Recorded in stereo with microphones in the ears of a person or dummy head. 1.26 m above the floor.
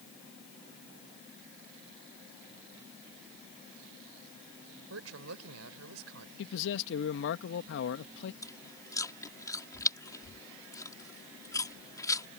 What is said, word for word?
Bertram, looking at her, was conscious. He possessed a remarkable power of play.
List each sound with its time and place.
4.9 s a woman speaking: 85° right
6.4 s a man speaking: 65° left (ahead or behind)
8.4 s chewing: 20° left (ahead or behind)